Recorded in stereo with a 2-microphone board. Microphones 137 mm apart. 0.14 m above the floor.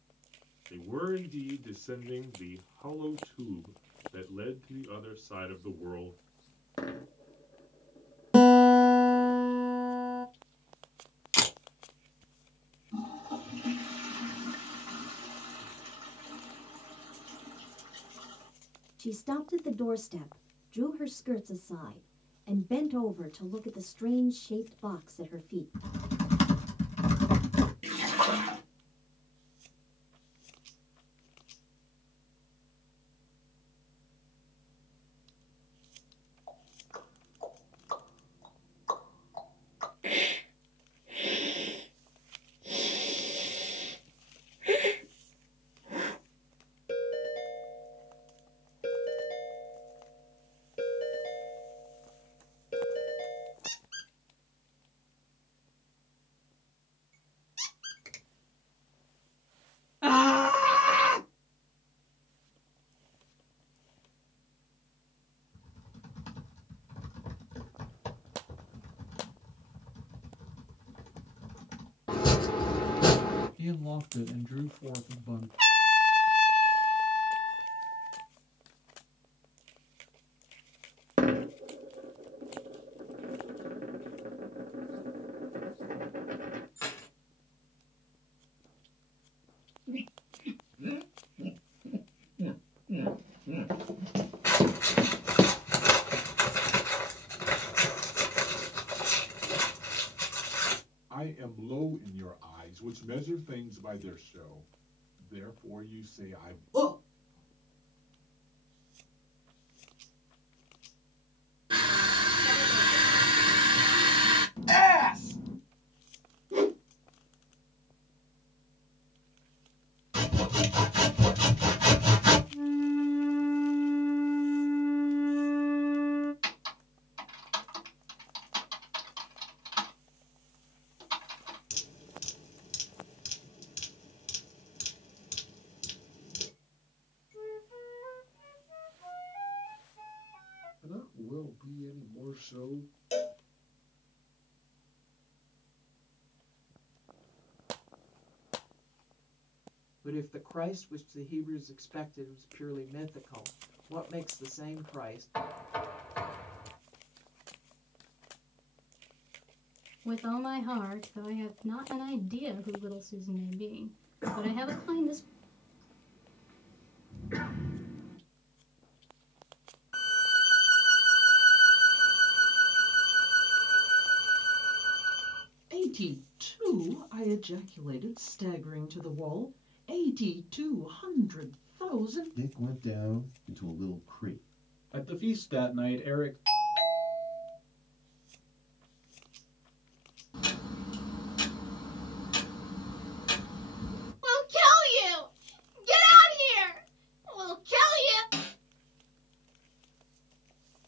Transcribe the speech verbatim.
They were indeed descending the hollow tube that led to the other side of the world. She stopped at the doorstep, drew her skirts aside, and bent over to look at the strange-shaped box at her feet. He unlocked it and drew forth a bun. I am low in your eyes, which measure things by their show. Therefore you say I... Oh! Ass! There will be any more show. But if the Christ which the Hebrews expected was purely mythical, what makes the same Christ, with all my heart, though I have not an idea who little Susan may be, but I have a kindness. Eighty-two, I ejaculated, staggering to the wall. Eighty-two hundred thousand. Dick went down into a little creek. At the feast that night, Eric... We'll kill you! Get out here! We'll kill you!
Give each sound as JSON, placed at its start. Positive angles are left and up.
{"t": 0.7, "sound": "a man speaking", "side_deg": -15, "distance_m": 1.3}
{"t": 6.8, "sound": "a dropped coin", "side_deg": 30, "distance_m": 0.7}
{"t": 8.3, "sound": "a guitar", "side_deg": -10, "distance_m": 0.6}
{"t": 11.3, "sound": "a camera shutter", "side_deg": 20, "distance_m": 0.9}
{"t": 12.9, "sound": "a toilet flushing", "side_deg": -45, "distance_m": 2.0}
{"t": 19.0, "sound": "a woman speaking", "side_deg": 5, "distance_m": 1.1}
{"t": 25.7, "sound": "typing on a keyboard", "side_deg": 55, "distance_m": 0.9}
{"t": 27.8, "sound": "a splash", "side_deg": -50, "distance_m": 0.9}
{"t": 36.5, "sound": "ticking", "side_deg": 60, "distance_m": 1.7}
{"t": 40.0, "sound": "a hiss", "side_deg": -60, "distance_m": 0.6}
{"t": 46.9, "sound": "a ringtone", "side_deg": 70, "distance_m": 1.3}
{"t": 53.6, "sound": "a squeak", "side_deg": -55, "distance_m": 1.9}
{"t": 58.0, "sound": "a finger snap", "side_deg": -25, "distance_m": 1.0}
{"t": 60.0, "sound": "a scream", "side_deg": -10, "distance_m": 1.2}
{"t": 65.5, "sound": "typing on a keyboard", "side_deg": 55, "distance_m": 1.2}
{"t": 72.1, "sound": "chopping", "side_deg": 35, "distance_m": 0.9}
{"t": 73.6, "sound": "a woman speaking", "side_deg": 40, "distance_m": 2.0}
{"t": 75.6, "sound": "a trumpet", "side_deg": -50, "distance_m": 2.0}
{"t": 81.2, "sound": "a dropped coin", "side_deg": -70, "distance_m": 0.6}
{"t": 86.8, "sound": "keys jangling", "side_deg": 20, "distance_m": 1.1}
{"t": 89.9, "sound": "a squeak", "side_deg": -60, "distance_m": 0.9}
{"t": 93.1, "sound": "running footsteps", "side_deg": -70, "distance_m": 1.4}
{"t": 94.4, "sound": "scissors", "side_deg": 20, "distance_m": 1.0}
{"t": 101.1, "sound": "a man speaking", "side_deg": -35, "distance_m": 1.7}
{"t": 106.7, "sound": "a shout", "side_deg": -25, "distance_m": 1.4}
{"t": 111.7, "sound": "crushing", "side_deg": -40, "distance_m": 0.7}
{"t": 114.6, "sound": "a shout", "side_deg": 40, "distance_m": 2.0}
{"t": 116.5, "sound": "a whoosh", "side_deg": -60, "distance_m": 0.6}
{"t": 120.1, "sound": "sawing", "side_deg": -40, "distance_m": 2.0}
{"t": 122.5, "sound": "a flute", "side_deg": 15, "distance_m": 0.7}
{"t": 126.4, "sound": "typing on a keyboard", "side_deg": -35, "distance_m": 2.0}
{"t": 131.7, "sound": "dripping", "side_deg": 55, "distance_m": 1.6}
{"t": 137.3, "sound": "a flute", "side_deg": 50, "distance_m": 1.5}
{"t": 140.8, "sound": "a man speaking", "side_deg": 40, "distance_m": 1.3}
{"t": 143.1, "sound": "a cowbell", "side_deg": 50, "distance_m": 0.6}
{"t": 150.0, "sound": "a woman speaking", "side_deg": 15, "distance_m": 1.4}
{"t": 155.3, "sound": "knocking", "side_deg": 10, "distance_m": 1.4}
{"t": 160.1, "sound": "a woman speaking", "side_deg": -10, "distance_m": 1.4}
{"t": 164.2, "sound": "a cough", "side_deg": 15, "distance_m": 1.1}
{"t": 169.9, "sound": "a violin", "side_deg": 20, "distance_m": 1.3}
{"t": 175.7, "sound": "a woman speaking", "side_deg": -40, "distance_m": 1.4}
{"t": 182.3, "sound": "a man speaking", "side_deg": 40, "distance_m": 2.0}
{"t": 184.9, "sound": "a man speaking", "side_deg": 40, "distance_m": 1.4}
{"t": 186.5, "sound": "a doorbell", "side_deg": -40, "distance_m": 1.9}
{"t": 190.3, "sound": "ticking", "side_deg": 30, "distance_m": 0.8}
{"t": 194.2, "sound": "a shout", "side_deg": -30, "distance_m": 1.4}
{"t": 198.3, "sound": "a snare drum", "side_deg": 20, "distance_m": 1.7}